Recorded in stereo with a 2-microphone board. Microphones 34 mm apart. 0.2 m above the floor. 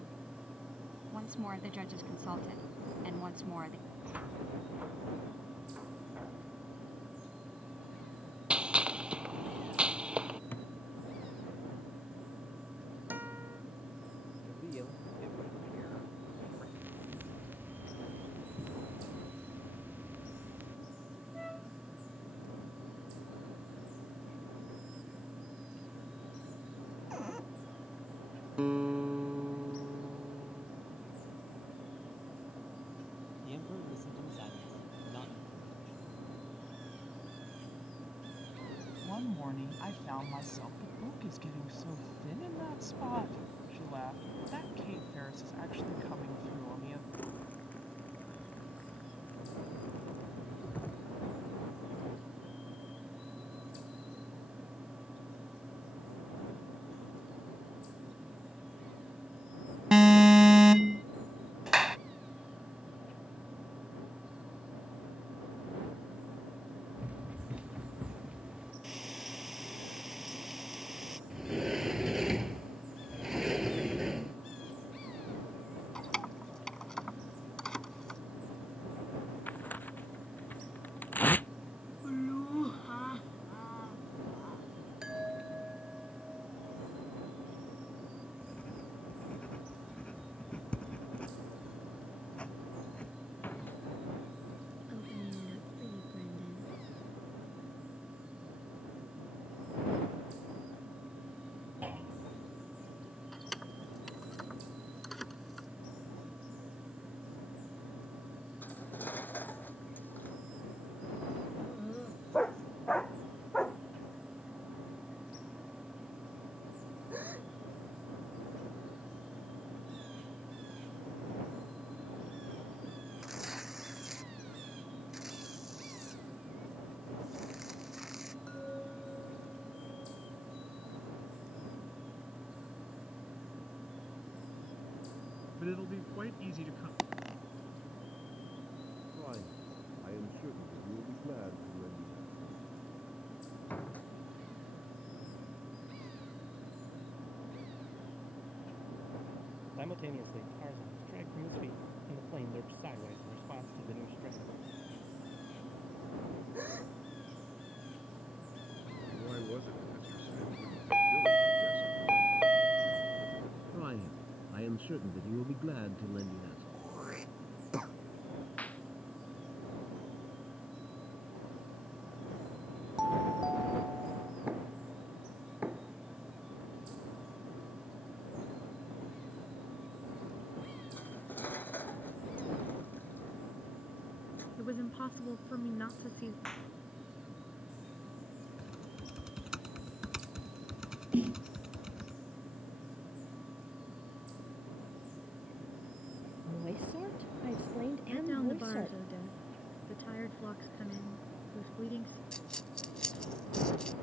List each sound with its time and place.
1.1 s a woman speaking: 40° right (ahead or behind)
3.9 s a cupboard door: 45° right (ahead or behind)
8.5 s a gunshot: 35° right (ahead or behind)
10.5 s a thud: 80° left
13.1 s a guitar: 70° right (ahead or behind)
14.4 s a man speaking: 45° left (ahead or behind)
16.8 s a thud: 85° right
21.3 s a flute: centre (ahead or behind)
27.1 s a cupboard door: 15° right (ahead or behind)
28.6 s a guitar: 35° right (ahead or behind)
33.4 s a man speaking: 15° left (ahead or behind)
39.0 s a woman speaking: 20° left (ahead or behind)
40.8 s a woman speaking: 5° right (ahead or behind)
47.1 s crumpling: 60° left (ahead or behind)
59.9 s an alarm: 20° right (ahead or behind)
61.7 s a clap: 15° right (ahead or behind)
67.0 s running footsteps: 50° right (ahead or behind); by 68.7 s 30° right (ahead or behind)
68.8 s frying: 5° right (ahead or behind)
71.3 s a sliding door: 10° right (ahead or behind)
76.0 s keys jangling: 20° left (ahead or behind)
79.5 s tearing paper: 65° left (ahead or behind)
82.0 s laughter: 20° left (ahead or behind)
85.0 s a chime: 25° right (ahead or behind)
88.4 s writing: 40° left (ahead or behind)
93.4 s a door slam: 80° left
94.9 s a woman speaking: 15° right (ahead or behind)
101.8 s a clunk: 55° right (ahead or behind)
103.3 s keys jangling: 5° left (ahead or behind)
108.6 s cutlery clinking: 70° left (ahead or behind)
111.6 s a dog barking: 20° left (ahead or behind)
117.1 s a gasp: 70° right (ahead or behind)
123.2 s tearing paper: 10° right (ahead or behind)
128.5 s a chime: 30° left (ahead or behind)
135.6 s a man speaking: 25° right (ahead or behind)
137.0 s a dropped coin: 10° right (ahead or behind)
139.2 s a man speaking: 70° right (ahead or behind)
143.7 s a door slam: 50° left (ahead or behind)
149.8 s a man speaking: 65° right (ahead or behind)
156.5 s a gasp: 80° right
159.1 s a man speaking: 60° right (ahead or behind)
160.9 s a chime: 35° right (ahead or behind)
163.7 s a man speaking: 55° right (ahead or behind)
166.7 s throat clearing: 30° right (ahead or behind)
168.6 s a clap: 45° left (ahead or behind)
173.0 s a doorbell: 30° right (ahead or behind)
174.5 s knocking: 50° right (ahead or behind)
181.0 s cutlery clinking: 80° left
184.6 s a woman speaking: 55° left (ahead or behind)
186.4 s a clap: 15° left (ahead or behind)
188.6 s typing on a keyboard: 20° right (ahead or behind)
191.1 s a snare drum: 60° right (ahead or behind)
196.4 s a woman speaking: 50° right (ahead or behind)
198.1 s a woman speaking: 60° left (ahead or behind)
202.3 s a dropped coin: 25° left (ahead or behind)